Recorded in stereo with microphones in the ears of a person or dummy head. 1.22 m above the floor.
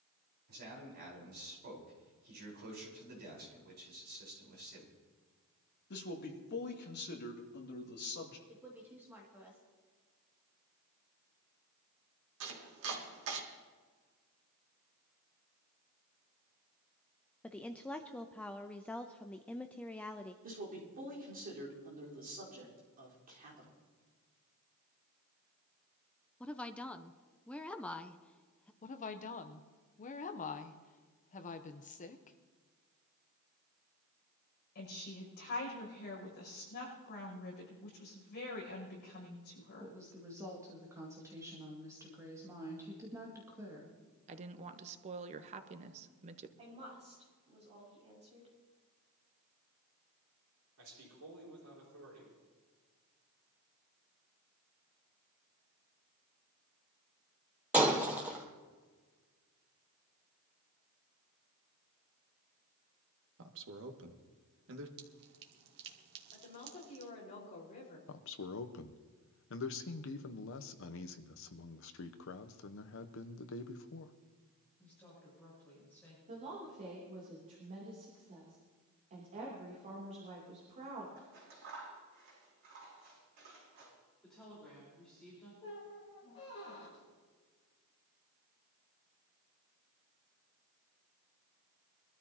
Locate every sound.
0.5 s a man speaking: 40° right (ahead or behind), 4.5 m
5.9 s a man speaking: 60° left (ahead or behind), 2.5 m
8.5 s a woman speaking: 5° right (ahead or behind), 2.5 m
12.4 s chopping: 70° right (ahead or behind), 2.0 m
17.4 s a woman speaking: 10° left (ahead or behind), 0.6 m
20.4 s a man speaking: 35° right (ahead or behind), 4 m
26.4 s a woman speaking: 5° left (ahead or behind), 0.5 m
28.8 s a woman speaking: 40° left (ahead or behind), 0.8 m
34.8 s a woman speaking: 55° left (ahead or behind), 6.5 m
39.8 s a woman speaking: 10° right (ahead or behind), 2 m
44.3 s a woman speaking: 40° right (ahead or behind), 0.9 m
46.6 s a woman speaking: 25° right (ahead or behind), 6 m
50.8 s a man speaking: 60° right (ahead or behind), 4.5 m
57.7 s breaking glass: 15° right (ahead or behind), 1.8 m
63.4 s a man speaking: 75° right (ahead or behind), 2 m
65.0 s dripping: 60° right (ahead or behind), 1.6 m
66.3 s a woman speaking: 45° left (ahead or behind), 4.5 m
68.1 s a man speaking: 70° left (ahead or behind), 1.1 m
74.8 s a woman speaking: 15° left (ahead or behind), 8 m
76.3 s a woman speaking: 30° right (ahead or behind), 3 m
81.2 s scissors: 45° right (ahead or behind), 5.5 m
84.2 s a woman speaking: 10° left (ahead or behind), 4.5 m
85.6 s a squeak: 35° left (ahead or behind), 5 m